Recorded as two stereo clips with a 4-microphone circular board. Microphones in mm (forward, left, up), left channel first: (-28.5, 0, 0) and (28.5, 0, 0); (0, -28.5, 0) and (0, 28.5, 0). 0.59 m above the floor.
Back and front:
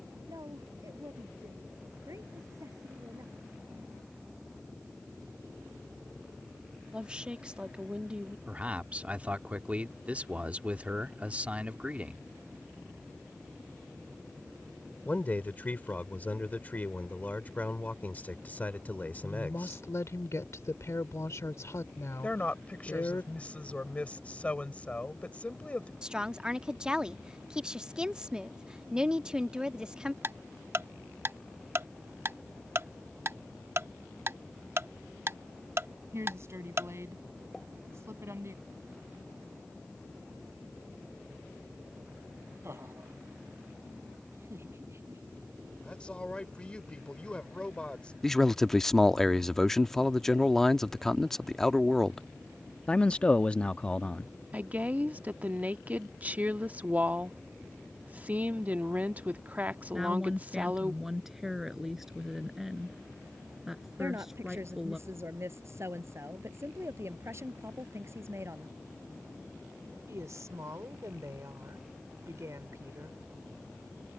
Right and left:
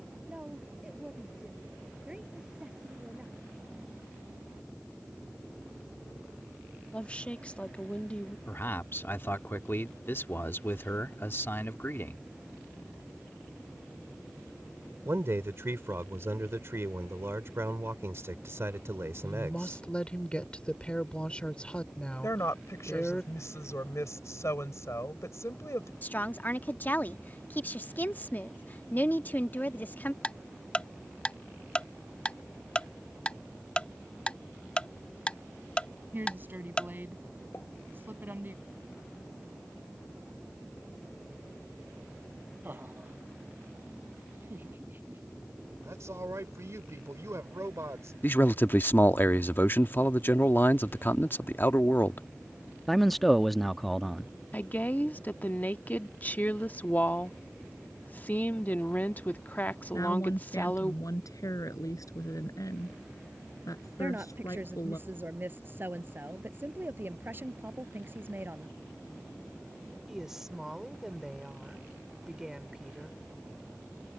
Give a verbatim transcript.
No, it wouldn't be. Great necessity enough. Love shakes like a windy... Perhaps, I thought quickly, this was, with her, a sign of greeting. One day the tree frog was under the tree when the large brown walking stick decided to lay some eggs. Must let him get to the Père Blanchard's hut now. They're not pictures They're... of Missus or Miss so-and-so, but simply of... Strong's Arnica jelly. Keeps your skin smooth. No need to endure the discomfort. Here's a sturdy blade. Slip it under your... That's all right for you people. You have robots. These relatively small areas of ocean follow the general lines of the continents of the outer world. Simon Stowe was now called on. I gazed at the naked, cheerless wall, seamed and rent with cracks now along its sallow... One terror at least was at an end. That They're not pictures of Missus or Miss so-and-so, but simply of the impression Popple thinks he's made on them. He is smaller than they are, began Peter.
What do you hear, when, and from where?
0.3 s a woman speaking: 20° left
6.9 s a woman speaking: 50° right
8.5 s a man speaking: 60° right
15.1 s a man speaking: 125° left
19.2 s a woman speaking: 160° right
22.2 s a woman speaking: 115° right
26.0 s a woman speaking: 65° right
30.2 s ticking: 25° right
36.1 s a woman speaking: 35° left
37.5 s a pop: 100° right
42.6 s laughter: 40° left
45.8 s a man speaking: 110° left
48.2 s a man speaking: 100° right
52.9 s a man speaking: 170° right
54.5 s a woman speaking: 50° right
59.9 s a woman speaking: 85° right
64.0 s a woman speaking: 40° left
70.1 s a woman speaking: 10° left